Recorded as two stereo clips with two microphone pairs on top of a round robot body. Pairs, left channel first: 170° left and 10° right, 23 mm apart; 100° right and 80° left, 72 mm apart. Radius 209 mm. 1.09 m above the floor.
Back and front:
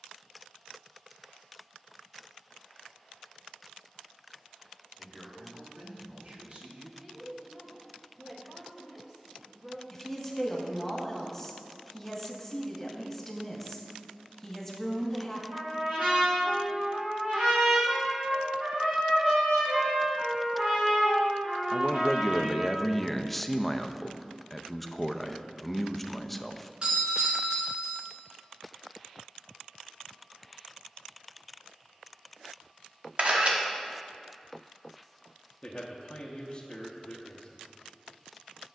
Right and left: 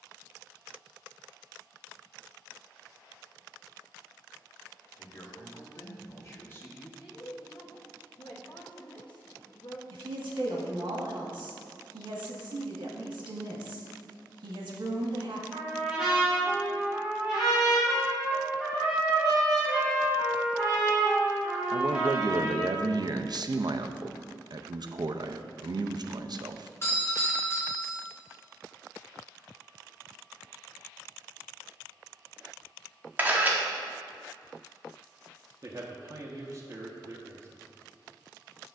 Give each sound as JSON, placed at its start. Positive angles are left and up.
{"t": 5.0, "sound": "a man speaking", "azimuth_deg": -65, "distance_m": 1.9}
{"t": 7.0, "sound": "a woman speaking", "azimuth_deg": -85, "distance_m": 1.4}
{"t": 9.9, "sound": "a woman speaking", "azimuth_deg": 90, "distance_m": 1.3}
{"t": 15.5, "sound": "a trumpet", "azimuth_deg": -5, "distance_m": 2.5}
{"t": 21.7, "sound": "a man speaking", "azimuth_deg": 85, "distance_m": 0.6}
{"t": 26.8, "sound": "a doorbell", "azimuth_deg": -55, "distance_m": 2.5}
{"t": 33.2, "sound": "a camera shutter", "azimuth_deg": 10, "distance_m": 1.2}
{"t": 35.6, "sound": "a man speaking", "azimuth_deg": 125, "distance_m": 0.8}